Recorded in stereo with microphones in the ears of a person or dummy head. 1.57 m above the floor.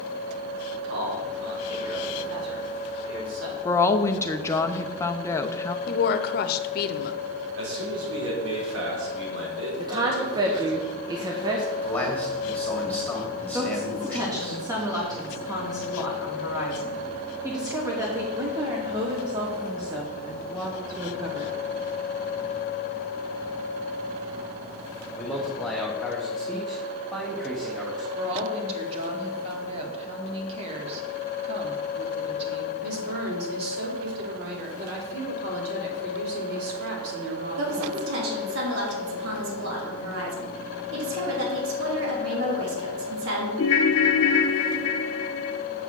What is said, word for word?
For all winter, John had found out how he wore a crush to beat him up. As soon as we had made fast, we landed. The time referred to is her first glance inside the stump and stared attention and some reluctance upon this blot on the horizon. He discovered that the wind iron hove himself from himself and walked to recover. We multiply our powers of speech by increasing our exposure. For all winter, John had found out how many cares come with the routine. Miss Burns is so gifted a writer that I feel apologetic for using these scraps in their raw. Focusing his attention and some reluctance upon this blot on the horizon, he discovered that the exploiter of rainbow waistcoats and satin.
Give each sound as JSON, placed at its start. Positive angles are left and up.
{"t": 0.7, "sound": "a man speaking", "side_deg": -80, "distance_m": 4.0}
{"t": 3.6, "sound": "a woman speaking", "side_deg": 20, "distance_m": 0.6}
{"t": 5.9, "sound": "a woman speaking", "side_deg": 65, "distance_m": 0.9}
{"t": 7.6, "sound": "a man speaking", "side_deg": -75, "distance_m": 4.0}
{"t": 9.8, "sound": "a woman speaking", "side_deg": -25, "distance_m": 0.9}
{"t": 11.8, "sound": "a man speaking", "side_deg": 10, "distance_m": 2.5}
{"t": 13.5, "sound": "a woman speaking", "side_deg": -20, "distance_m": 3.0}
{"t": 18.4, "sound": "a woman speaking", "side_deg": -20, "distance_m": 1.1}
{"t": 25.2, "sound": "a man speaking", "side_deg": 0, "distance_m": 1.2}
{"t": 28.1, "sound": "a woman speaking", "side_deg": -35, "distance_m": 2.0}
{"t": 32.8, "sound": "a woman speaking", "side_deg": -60, "distance_m": 3.0}
{"t": 37.6, "sound": "a woman speaking", "side_deg": -80, "distance_m": 3.0}
{"t": 43.6, "sound": "a ringtone", "side_deg": 35, "distance_m": 0.8}